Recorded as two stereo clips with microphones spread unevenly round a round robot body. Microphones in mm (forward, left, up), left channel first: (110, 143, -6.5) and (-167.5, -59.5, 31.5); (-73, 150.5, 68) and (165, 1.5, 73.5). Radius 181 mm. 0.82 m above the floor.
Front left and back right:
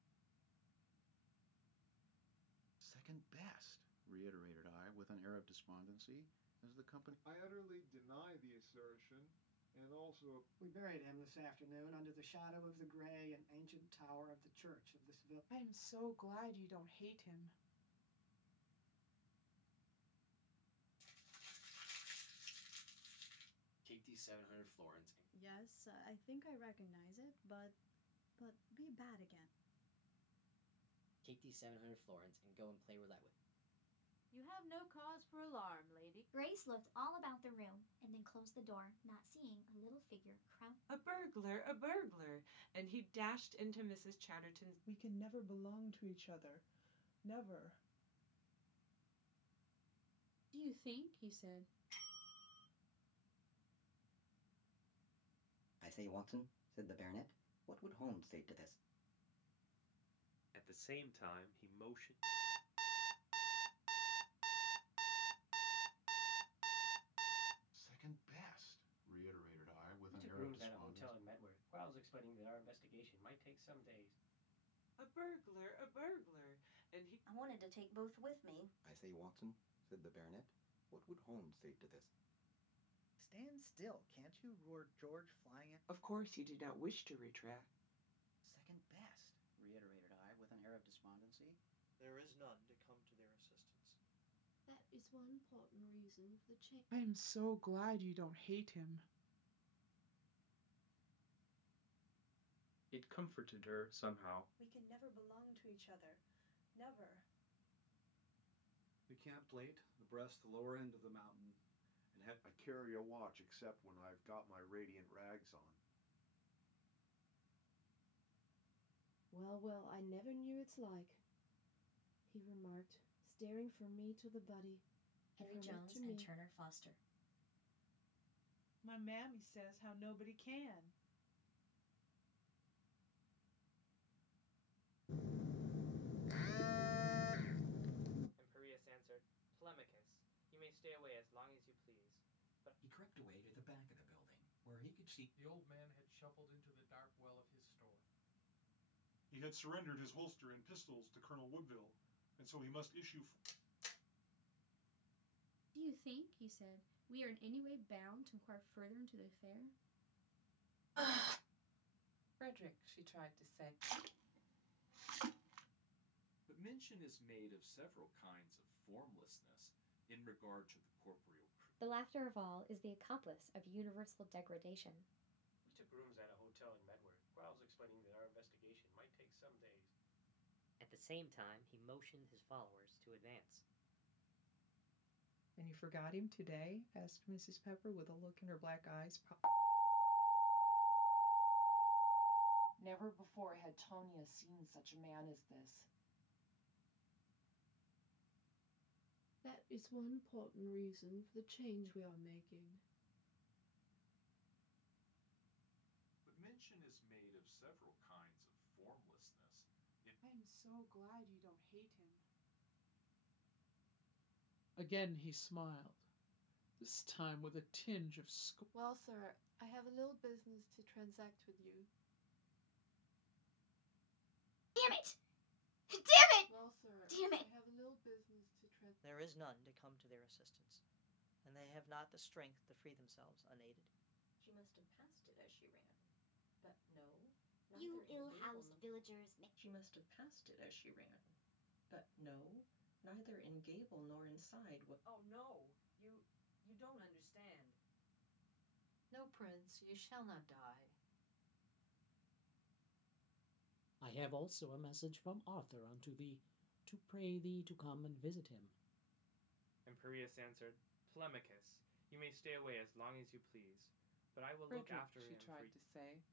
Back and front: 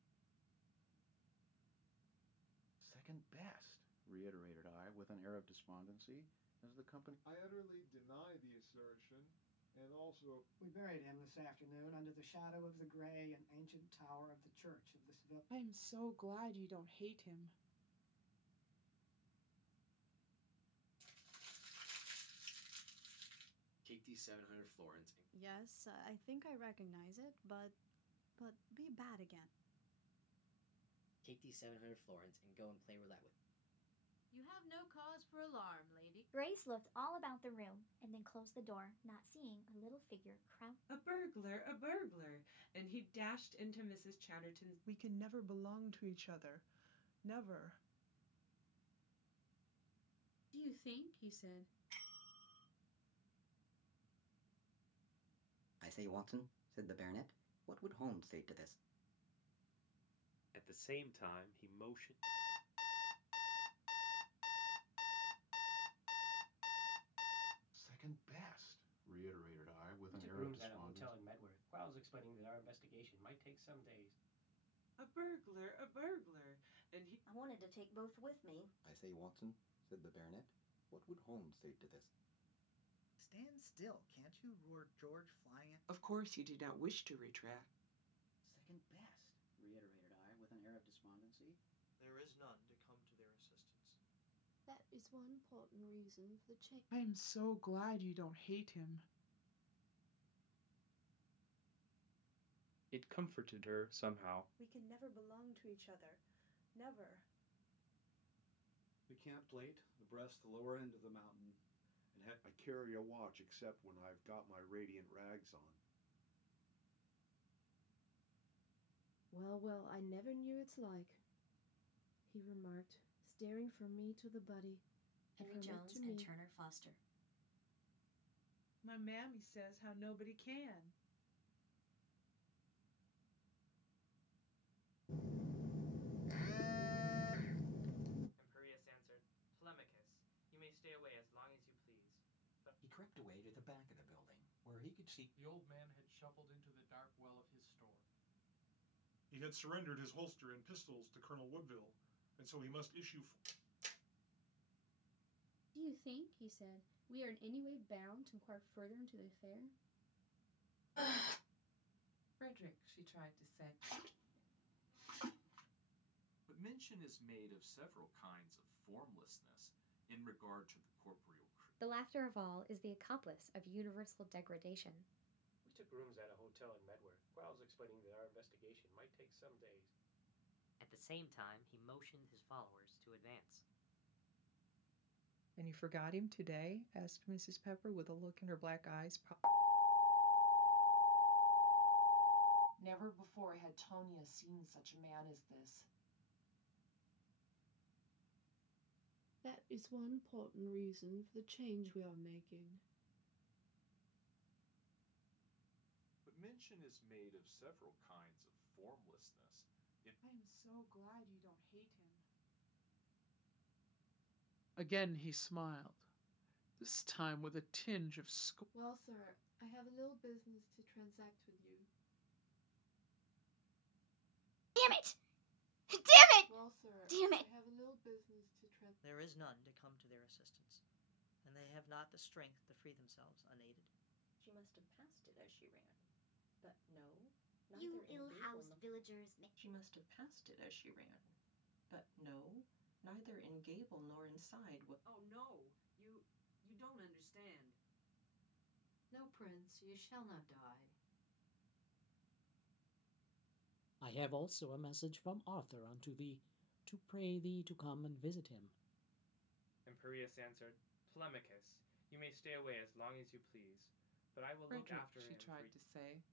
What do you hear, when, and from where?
2.8 s a man speaking: 115° right, 0.6 m
7.2 s a man speaking: 170° left, 1.5 m
10.6 s a man speaking: 170° left, 1.8 m
15.5 s a woman speaking: 40° left, 1.0 m
21.0 s crumpling: 40° left, 2 m
23.9 s a man speaking: straight ahead, 1.5 m
25.3 s a woman speaking: 15° right, 0.6 m
31.2 s a man speaking: 145° left, 0.8 m
34.3 s a woman speaking: 115° left, 1.0 m
36.3 s a woman speaking: 65° left, 1.1 m
40.9 s a woman speaking: 160° right, 1.2 m
44.9 s a woman speaking: 30° right, 0.7 m
50.5 s a woman speaking: 135° left, 1.1 m
51.9 s a bell: straight ahead, 1.9 m
55.8 s a man speaking: 15° right, 1.0 m
60.5 s a man speaking: 90° left, 0.7 m
62.2 s an alarm clock: 175° left, 0.6 m
67.7 s a man speaking: 50° left, 2.5 m
70.1 s a man speaking: 50° left, 2.5 m
75.0 s a woman speaking: 10° left, 1.7 m
77.3 s a woman speaking: 145° right, 1.4 m
78.8 s a man speaking: 105° left, 1.0 m
83.2 s a man speaking: 120° left, 0.8 m
85.9 s a woman speaking: 45° right, 0.8 m
88.4 s a man speaking: 140° right, 0.9 m
92.0 s a man speaking: 145° left, 1.6 m
94.7 s a woman speaking: 45° left, 1.0 m
96.9 s a woman speaking: 160° left, 0.6 m
102.9 s a man speaking: 20° left, 0.8 m
104.6 s a woman speaking: 50° left, 1.9 m
109.1 s a man speaking: 175° left, 1.0 m
112.4 s a man speaking: 35° right, 1.0 m
119.3 s a woman speaking: 100° left, 0.6 m
125.4 s a woman speaking: 5° right, 2 m
128.8 s a woman speaking: 100° left, 1.2 m
135.1 s a phone buzzing: 90° left, 0.5 m
138.4 s a man speaking: 135° left, 1.6 m
142.8 s a man speaking: 75° left, 1.7 m
145.4 s a man speaking: 5° right, 2 m
149.3 s a man speaking: 10° right, 2 m
153.4 s a camera shutter: 35° left, 1.1 m
155.8 s a woman speaking: 105° right, 0.7 m
161.0 s breathing: 175° right, 0.9 m
162.4 s a woman speaking: 160° right, 1.6 m
163.8 s a splash: 110° right, 0.6 m
166.5 s a man speaking: 20° right, 1.7 m
171.8 s a woman speaking: 70° right, 0.6 m
175.7 s a man speaking: 45° left, 2 m
180.8 s a man speaking: 145° left, 0.7 m
185.6 s a woman speaking: 5° left, 0.6 m
189.4 s an alarm: 70° left, 1.2 m
192.8 s a woman speaking: 45° right, 1.2 m
199.4 s a woman speaking: 15° left, 0.8 m
206.3 s a man speaking: 55° left, 1.7 m
210.2 s a woman speaking: 175° left, 1.8 m
214.8 s a woman speaking: 65° left, 0.5 m
218.7 s a woman speaking: 155° right, 0.9 m
224.8 s a shout: 10° right, 0.6 m
226.5 s a woman speaking: 15° right, 1.8 m
229.0 s a man speaking: 120° left, 0.6 m
234.4 s a woman speaking: 45° left, 2 m
237.8 s a woman speaking: 105° left, 1.3 m
239.6 s a woman speaking: 15° right, 1.8 m
245.1 s a woman speaking: 25° left, 1.8 m
249.1 s a woman speaking: 150° right, 1.5 m
254.0 s a man speaking: 90° left, 0.5 m
259.9 s a man speaking: 160° left, 1.0 m
264.7 s a woman speaking: 50° right, 0.6 m